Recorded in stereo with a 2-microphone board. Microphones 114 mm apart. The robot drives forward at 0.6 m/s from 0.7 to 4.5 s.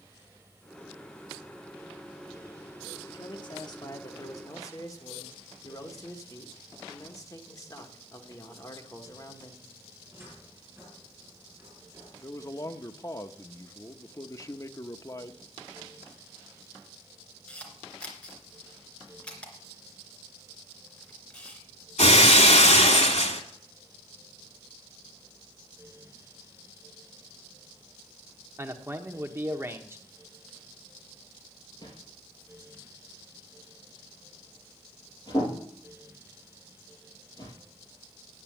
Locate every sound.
3.0 s a man speaking: 45° left (ahead or behind), 1.1 m; by 9.7 s 30° left (ahead or behind), 1.5 m
10.0 s a cupboard door: 20° right (ahead or behind), 6 m
12.2 s a man speaking: 30° left (ahead or behind), 0.7 m
17.5 s a camera shutter: 10° left (ahead or behind), 2.5 m
22.0 s breaking glass: 75° left (ahead or behind), 1.5 m
28.6 s a man speaking: 20° right (ahead or behind), 1.1 m
31.8 s a whoosh: 35° left (ahead or behind), 6 m